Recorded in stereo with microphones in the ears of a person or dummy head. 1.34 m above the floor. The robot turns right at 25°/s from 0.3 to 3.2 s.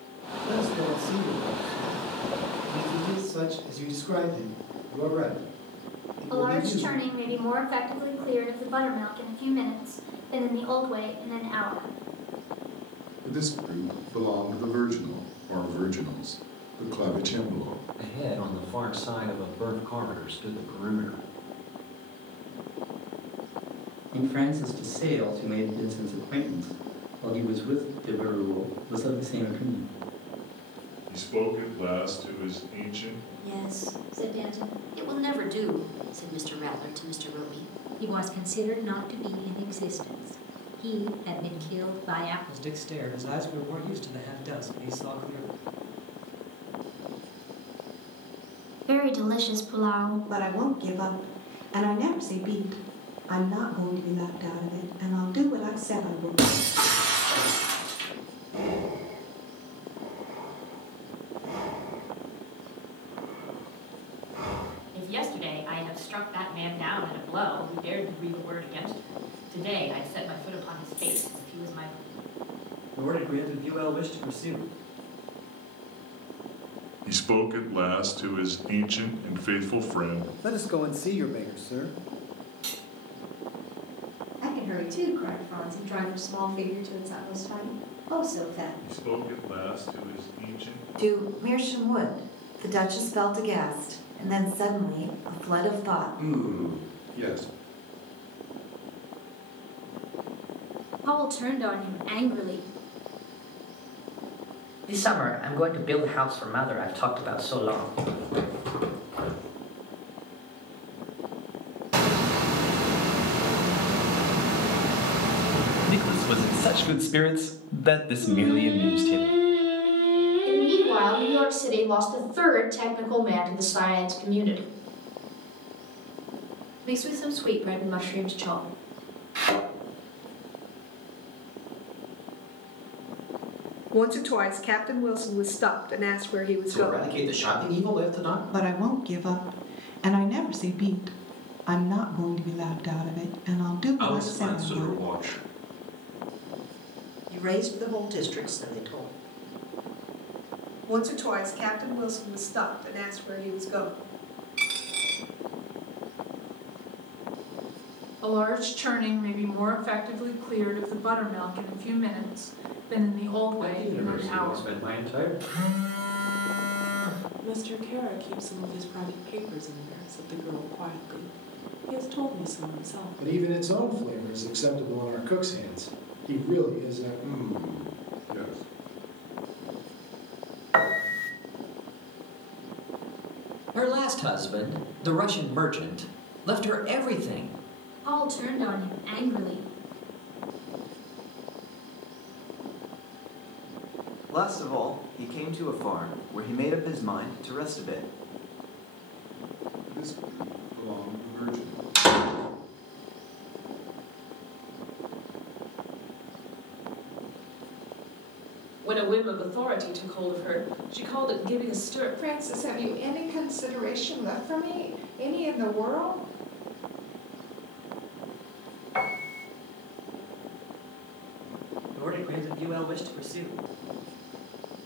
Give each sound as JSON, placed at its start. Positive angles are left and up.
{"t": 0.5, "sound": "a man speaking", "azimuth_deg": -150, "distance_m": 2.5}
{"t": 6.3, "sound": "a woman speaking", "side_deg": -20, "distance_m": 1.1}
{"t": 13.2, "sound": "a man speaking", "side_deg": -70, "distance_m": 1.6}
{"t": 18.0, "sound": "a man speaking", "side_deg": -15, "distance_m": 1.0}
{"t": 24.1, "sound": "a man speaking", "side_deg": -60, "distance_m": 2.0}
{"t": 31.1, "sound": "a man speaking", "side_deg": -55, "distance_m": 1.7}
{"t": 33.4, "sound": "a woman speaking", "side_deg": -60, "distance_m": 1.5}
{"t": 35.0, "sound": "a woman speaking", "side_deg": -65, "distance_m": 1.5}
{"t": 38.0, "sound": "a woman speaking", "side_deg": -45, "distance_m": 1.5}
{"t": 42.5, "sound": "a man speaking", "side_deg": -35, "distance_m": 1.3}
{"t": 48.9, "sound": "a woman speaking", "side_deg": -85, "distance_m": 0.7}
{"t": 50.3, "sound": "a woman speaking", "side_deg": -50, "distance_m": 1.0}
{"t": 56.4, "sound": "breaking glass", "side_deg": -50, "distance_m": 2.0}
{"t": 58.5, "sound": "breathing", "side_deg": -55, "distance_m": 2.5}
{"t": 64.9, "sound": "a woman speaking", "side_deg": -85, "distance_m": 2.0}
{"t": 71.0, "sound": "keys jangling", "side_deg": 0, "distance_m": 1.3}
{"t": 73.0, "sound": "a man speaking", "side_deg": -80, "distance_m": 0.9}
{"t": 77.1, "sound": "a man speaking", "side_deg": -75, "distance_m": 0.7}
{"t": 80.4, "sound": "a man speaking", "side_deg": 45, "distance_m": 0.6}
{"t": 82.6, "sound": "cutlery clinking", "side_deg": -70, "distance_m": 2.5}
{"t": 84.4, "sound": "a woman speaking", "side_deg": -55, "distance_m": 2.5}
{"t": 88.8, "sound": "a man speaking", "side_deg": 80, "distance_m": 1.0}
{"t": 91.0, "sound": "a woman speaking", "side_deg": -50, "distance_m": 1.0}
{"t": 96.2, "sound": "a man speaking", "side_deg": -60, "distance_m": 2.0}
{"t": 101.0, "sound": "a woman speaking", "side_deg": -75, "distance_m": 1.3}
{"t": 104.9, "sound": "a man speaking", "side_deg": 0, "distance_m": 1.2}
{"t": 107.7, "sound": "footsteps", "side_deg": -40, "distance_m": 1.9}
{"t": 111.9, "sound": "a hiss", "side_deg": -55, "distance_m": 1.3}
{"t": 115.9, "sound": "a man speaking", "side_deg": 55, "distance_m": 0.6}
{"t": 118.2, "sound": "singing", "side_deg": -45, "distance_m": 1.7}
{"t": 120.5, "sound": "a woman speaking", "side_deg": -60, "distance_m": 2.5}
{"t": 126.8, "sound": "a woman speaking", "side_deg": -75, "distance_m": 2.5}
{"t": 129.3, "sound": "a thud", "side_deg": -70, "distance_m": 2.0}
{"t": 133.9, "sound": "a woman speaking", "side_deg": 50, "distance_m": 0.6}
{"t": 136.7, "sound": "a man speaking", "side_deg": -80, "distance_m": 2.5}
{"t": 138.5, "sound": "a woman speaking", "side_deg": -15, "distance_m": 0.8}
{"t": 144.0, "sound": "a man speaking", "side_deg": -80, "distance_m": 2.0}
{"t": 147.3, "sound": "a woman speaking", "side_deg": -50, "distance_m": 2.0}
{"t": 150.9, "sound": "a woman speaking", "side_deg": -65, "distance_m": 2.0}
{"t": 154.6, "sound": "a dropped coin", "side_deg": -55, "distance_m": 1.0}
{"t": 158.2, "sound": "a woman speaking", "side_deg": -75, "distance_m": 1.5}
{"t": 163.6, "sound": "a man speaking", "side_deg": -55, "distance_m": 1.3}
{"t": 165.4, "sound": "a phone buzzing", "side_deg": -70, "distance_m": 2.0}
{"t": 167.4, "sound": "a woman speaking", "side_deg": -40, "distance_m": 0.7}
{"t": 173.2, "sound": "a man speaking", "side_deg": -55, "distance_m": 3.0}
{"t": 177.2, "sound": "a man speaking", "side_deg": -60, "distance_m": 1.2}
{"t": 180.7, "sound": "a piano", "side_deg": -80, "distance_m": 0.7}
{"t": 183.8, "sound": "a man speaking", "side_deg": -25, "distance_m": 0.9}
{"t": 188.0, "sound": "a woman speaking", "side_deg": -70, "distance_m": 2.5}
{"t": 194.3, "sound": "a man speaking", "side_deg": 20, "distance_m": 0.7}
{"t": 199.9, "sound": "a man speaking", "side_deg": -75, "distance_m": 1.5}
{"t": 201.9, "sound": "a door slam", "side_deg": -5, "distance_m": 0.6}
{"t": 208.8, "sound": "a woman speaking", "side_deg": -65, "distance_m": 1.7}
{"t": 212.2, "sound": "a woman speaking", "side_deg": -35, "distance_m": 0.8}
{"t": 218.9, "sound": "a piano", "side_deg": 0, "distance_m": 0.7}
{"t": 221.9, "sound": "a man speaking", "side_deg": -75, "distance_m": 2.0}